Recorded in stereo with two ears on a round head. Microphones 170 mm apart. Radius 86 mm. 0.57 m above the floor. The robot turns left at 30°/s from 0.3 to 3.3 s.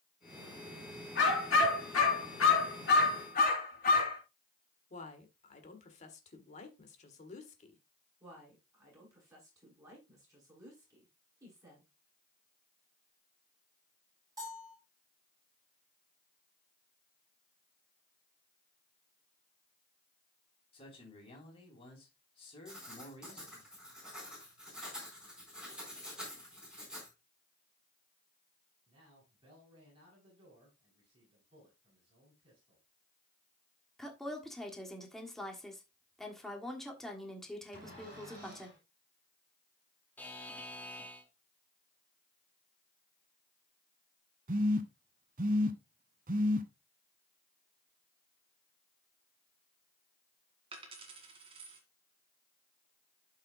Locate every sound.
1.1 s a dog barking: 110° left, 3 m; by 4.2 s 45° left, 3 m
4.9 s a woman speaking: 40° left (ahead or behind), 1.7 m
8.2 s a woman speaking: 15° right (ahead or behind), 7.5 m
14.4 s a bell: 20° right (ahead or behind), 7.5 m
20.7 s a man speaking: 30° left (ahead or behind), 3.5 m
22.6 s writing: 5° right (ahead or behind), 4 m
28.9 s a man speaking: 25° right (ahead or behind), 6.5 m
34.0 s a woman speaking: centre (ahead or behind), 1.4 m
37.7 s a cupboard door: 45° right (ahead or behind), 8.5 m
40.2 s a buzzer: 10° left (ahead or behind), 1.3 m
44.5 s a phone buzzing: 45° right (ahead or behind), 0.9 m
50.7 s a dropped coin: 30° right (ahead or behind), 2.0 m